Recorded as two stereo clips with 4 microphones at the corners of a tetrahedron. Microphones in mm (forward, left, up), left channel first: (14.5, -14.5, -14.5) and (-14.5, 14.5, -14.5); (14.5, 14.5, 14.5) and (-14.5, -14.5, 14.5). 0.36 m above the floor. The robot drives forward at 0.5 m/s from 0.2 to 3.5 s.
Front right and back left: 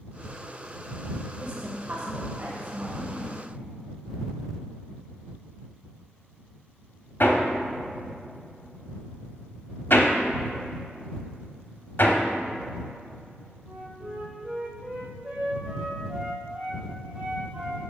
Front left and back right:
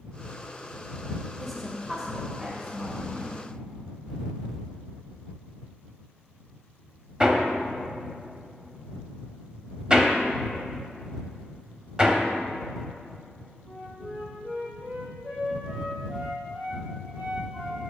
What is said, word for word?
This is impossible at this moment.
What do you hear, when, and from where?
1.4 s a woman speaking: 145° left, 0.8 m; by 3.4 s 170° left, 1.5 m
7.2 s hammering: 65° right, 0.9 m
13.7 s a flute: 170° right, 2.5 m